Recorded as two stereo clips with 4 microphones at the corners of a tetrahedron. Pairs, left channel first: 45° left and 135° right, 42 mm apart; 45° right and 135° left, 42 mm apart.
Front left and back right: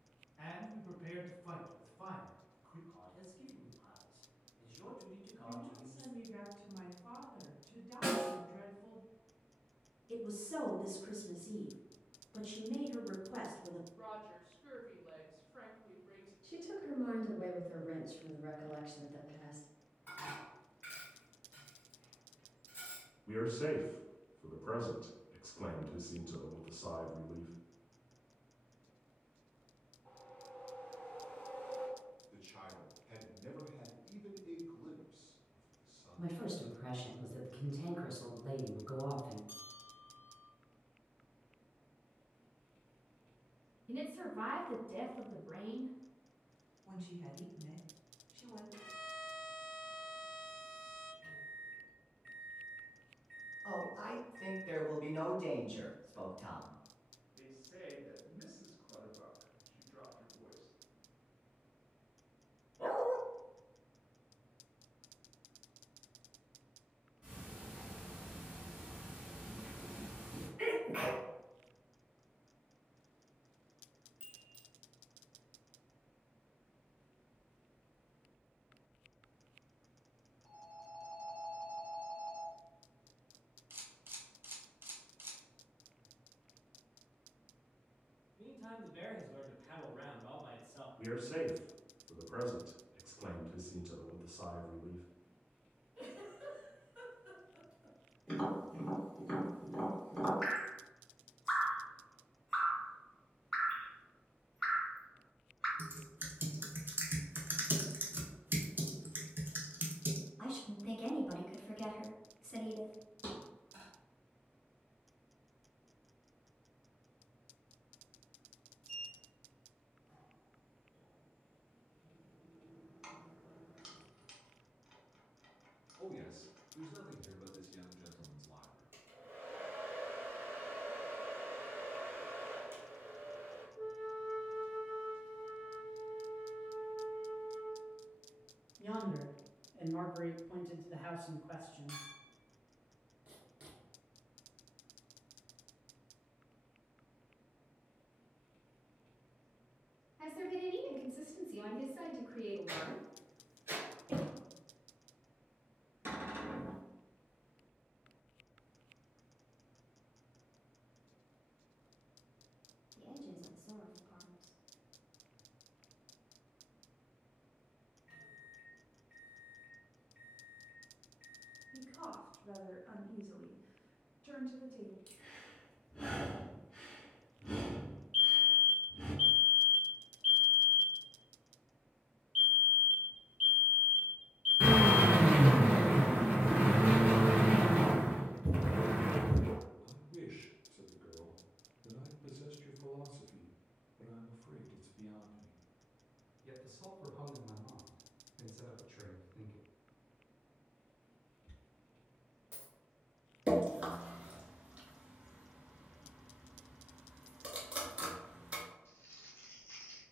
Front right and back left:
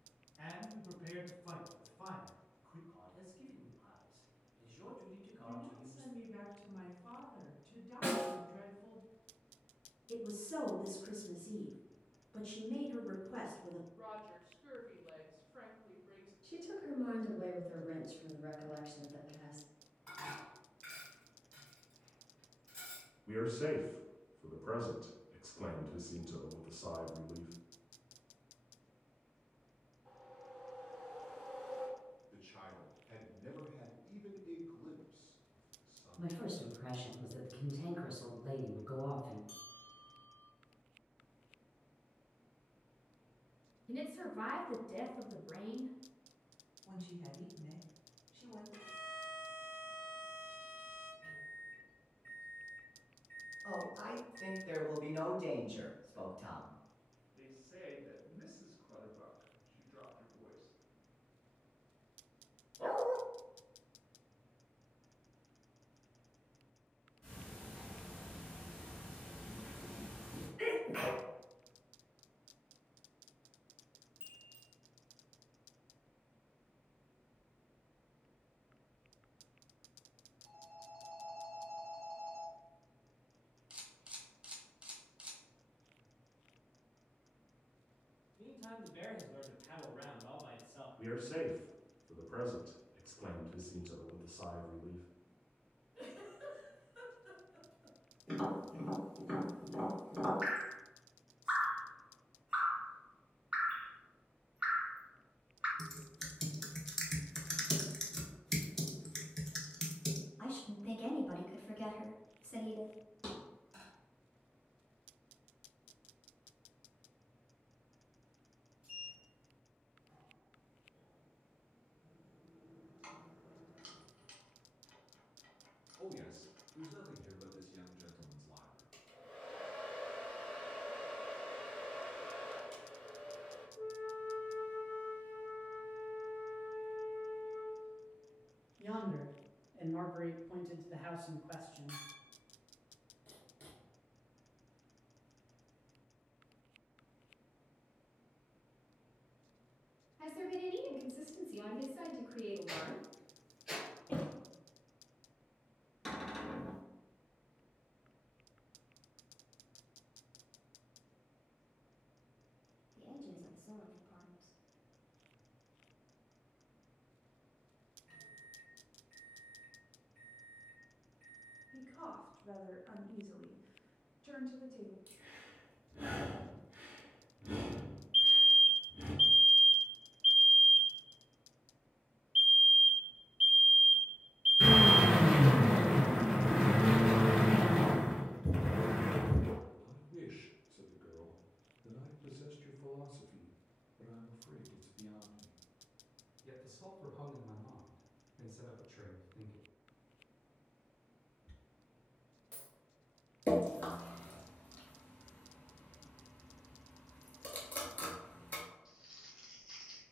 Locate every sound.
0.4 s a man speaking: 40° left, 2.0 m; by 2.8 s 130° right, 1.7 m
2.9 s a man speaking: 35° left, 1.0 m
5.4 s a woman speaking: 15° left, 1.1 m
8.0 s a snare drum: 40° right, 1.9 m
10.1 s a woman speaking: 45° right, 1.1 m
13.9 s a woman speaking: 115° left, 1.8 m
16.4 s a woman speaking: 10° left, 1.2 m
20.1 s dishes clattering: 20° left, 1.9 m
23.3 s a man speaking: 30° left, 1.7 m
30.1 s a whoosh: 40° left, 0.8 m
32.3 s a man speaking: 60° right, 1.2 m
36.2 s a woman speaking: 110° left, 1.2 m
39.5 s a bell: 45° left, 1.9 m
43.9 s a woman speaking: 120° right, 1.6 m
46.9 s a woman speaking: 40° right, 2.0 m
48.7 s a violin: 30° right, 1.5 m
51.2 s a microwave: 35° right, 1.7 m
53.6 s a man speaking: 75° left, 1.7 m
57.4 s a woman speaking: 155° left, 1.1 m
62.8 s a dog barking: 15° left, 1.0 m
67.2 s ticking: 100° right, 1.8 m
70.6 s a sneeze: 105° right, 1.2 m
74.2 s a chime: 105° left, 0.6 m
80.5 s a phone ringing: 55° left, 0.7 m
83.7 s a camera shutter: 160° right, 0.6 m
88.4 s a man speaking: 40° right, 1.9 m
91.0 s a man speaking: 75° right, 1.3 m
95.9 s a giggle: 160° right, 1.2 m
98.3 s tapping: 45° left, 1.7 m
100.4 s dripping: 130° left, 1.7 m
105.8 s typing on a keyboard: 125° right, 0.5 m
110.4 s a woman speaking: 35° right, 1.8 m
113.2 s a thud: 30° left, 1.3 m
118.8 s a sliding door: 100° left, 1.6 m
123.0 s keys jangling: 150° left, 0.8 m
126.0 s a man speaking: 75° left, 1.2 m
128.9 s a hair dryer: 125° right, 0.9 m
133.8 s a flute: 50° right, 0.7 m
138.8 s a man speaking: 35° left, 1.6 m
141.9 s a clink: 110° left, 0.8 m
143.2 s writing: 80° right, 1.3 m
150.2 s a woman speaking: 140° right, 1.7 m
152.7 s a whoosh: 145° right, 0.5 m
154.1 s a thud: 95° right, 0.6 m
156.1 s a cupboard door: 135° right, 1.1 m
162.9 s a woman speaking: 55° right, 1.8 m
168.1 s a microwave: 125° right, 0.8 m
171.7 s a woman speaking: 20° left, 1.6 m
175.1 s breathing: 105° left, 0.8 m
178.1 s a fire alarm: 100° left, 2.0 m
184.6 s a drill: 125° right, 1.3 m
189.8 s a man speaking: 10° right, 1.1 m
196.4 s a man speaking: 115° right, 1.9 m
201.5 s a dropped coin: 35° left, 1.2 m
203.5 s dripping: 80° right, 0.7 m
208.8 s crumpling: 55° left, 0.8 m